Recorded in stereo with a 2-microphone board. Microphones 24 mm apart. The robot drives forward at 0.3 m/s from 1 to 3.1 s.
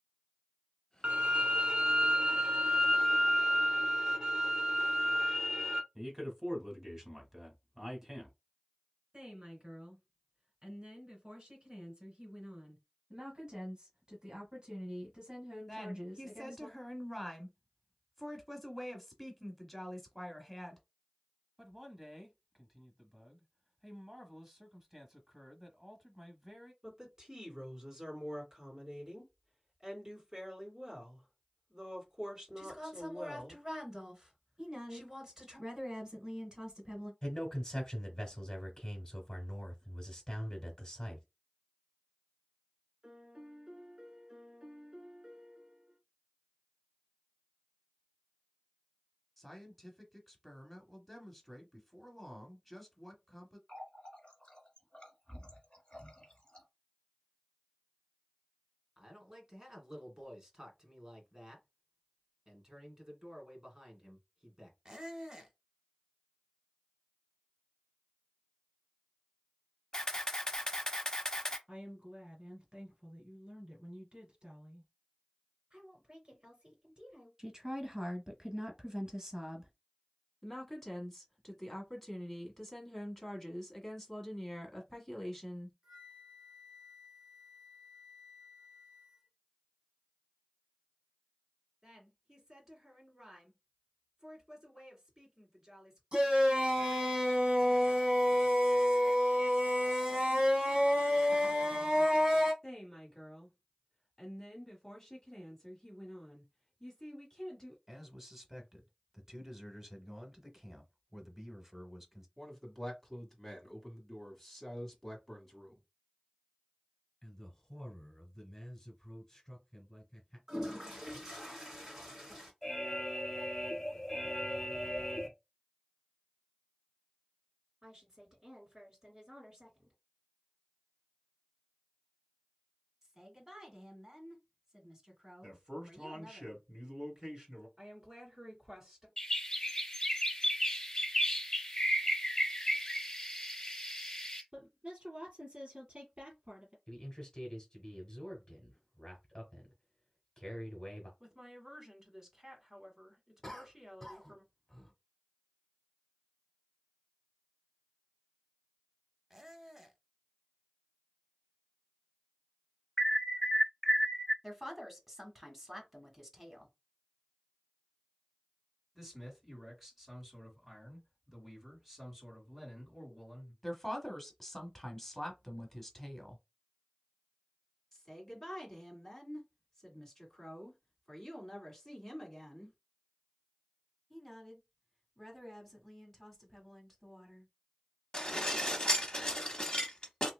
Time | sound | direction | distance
1.0 | a violin | 60° right (ahead or behind) | 0.5 m
6.0 | a man speaking | 15° right (ahead or behind) | 1.4 m
9.1 | a woman speaking | 40° right (ahead or behind) | 2.5 m
13.1 | a woman speaking | 40° right (ahead or behind) | 1.6 m
15.7 | a woman speaking | centre (ahead or behind) | 1.1 m
21.6 | a man speaking | 20° right (ahead or behind) | 1.0 m
26.8 | a woman speaking | 20° right (ahead or behind) | 2.5 m
32.6 | a woman speaking | 20° right (ahead or behind) | 3 m
34.6 | a woman speaking | 35° right (ahead or behind) | 1.8 m
37.2 | a man speaking | 25° left (ahead or behind) | 1.2 m
43.0 | a piano | 25° right (ahead or behind) | 0.9 m
49.4 | a man speaking | 5° left (ahead or behind) | 1.1 m
53.7 | a running tap | 40° left (ahead or behind) | 1.7 m
59.0 | a man speaking | 25° right (ahead or behind) | 1.8 m
64.8 | a squeak | 30° right (ahead or behind) | 1.0 m
69.9 | a camera shutter | 25° left (ahead or behind) | 0.8 m
71.7 | a woman speaking | 40° right (ahead or behind) | 2.5 m
75.7 | a woman speaking | 35° right (ahead or behind) | 2.5 m
77.4 | a woman speaking | 25° right (ahead or behind) | 1.1 m
80.4 | a woman speaking | 10° left (ahead or behind) | 1.5 m
85.8 | a flute | 20° right (ahead or behind) | 2.5 m
91.8 | a woman speaking | 20° right (ahead or behind) | 2.5 m
96.1 | a shout | 40° right (ahead or behind) | 1.9 m
102.6 | a woman speaking | 10° left (ahead or behind) | 1.3 m
107.9 | a man speaking | 15° right (ahead or behind) | 1.0 m
112.4 | a man speaking | 5° left (ahead or behind) | 1.9 m
117.2 | a man speaking | 10° left (ahead or behind) | 1.5 m
120.5 | a toilet flushing | 20° right (ahead or behind) | 2.5 m
122.6 | an alarm | 15° left (ahead or behind) | 1.5 m
127.8 | a woman speaking | 15° right (ahead or behind) | 3 m
133.0 | a woman speaking | 20° right (ahead or behind) | 2 m
135.4 | a man speaking | 30° right (ahead or behind) | 3 m
137.8 | a woman speaking | 15° right (ahead or behind) | 2.5 m
139.2 | a bird | 30° left (ahead or behind) | 1.5 m
144.5 | a woman speaking | 50° right (ahead or behind) | 2.5 m
146.9 | a man speaking | 25° left (ahead or behind) | 1.4 m
151.2 | a woman speaking | 20° right (ahead or behind) | 1.4 m
153.4 | a cough | 15° left (ahead or behind) | 1.3 m
159.3 | a squeak | 15° right (ahead or behind) | 0.8 m
163.0 | an alarm | centre (ahead or behind) | 0.7 m
164.4 | a woman speaking | 10° right (ahead or behind) | 1.5 m
168.9 | a man speaking | 15° right (ahead or behind) | 3 m
173.6 | a woman speaking | 10° left (ahead or behind) | 1.1 m
177.9 | a woman speaking | 15° left (ahead or behind) | 2 m
184.1 | a woman speaking | centre (ahead or behind) | 1.7 m
188.1 | dishes clattering | 30° left (ahead or behind) | 0.7 m